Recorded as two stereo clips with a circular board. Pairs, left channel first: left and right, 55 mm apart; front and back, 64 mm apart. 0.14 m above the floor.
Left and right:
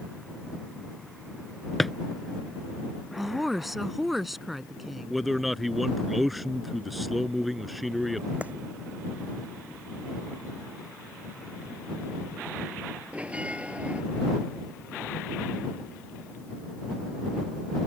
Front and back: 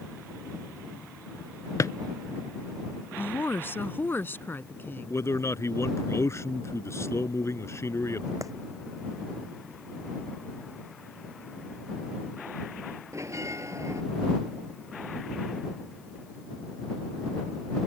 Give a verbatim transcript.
A horse, a horse, cried the king. Whether or not he won promotion through the slow-moving machinery of...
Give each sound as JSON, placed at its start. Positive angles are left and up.
{"t": 1.8, "sound": "a drawer", "azimuth_deg": 5}
{"t": 3.2, "sound": "a woman speaking", "azimuth_deg": -5}
{"t": 5.1, "sound": "a man speaking", "azimuth_deg": 0}
{"t": 8.4, "sound": "a clap", "azimuth_deg": -150}
{"t": 13.1, "sound": "a bell", "azimuth_deg": -150}